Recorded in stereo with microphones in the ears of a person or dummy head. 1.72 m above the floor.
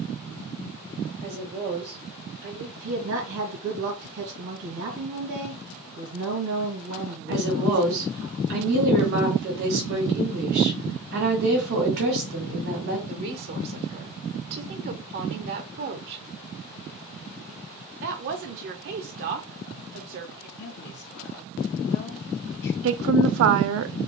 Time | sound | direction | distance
1.2 | a woman speaking | 55° right (ahead or behind) | 3.5 m
2.8 | a woman speaking | 75° right (ahead or behind) | 3 m
7.3 | a woman speaking | 65° right (ahead or behind) | 2.5 m
13.1 | a woman speaking | 45° right (ahead or behind) | 0.9 m
18.0 | a woman speaking | 45° right (ahead or behind) | 0.6 m
20.6 | a woman speaking | 65° left (ahead or behind) | 2 m
22.8 | a woman speaking | 65° right (ahead or behind) | 0.5 m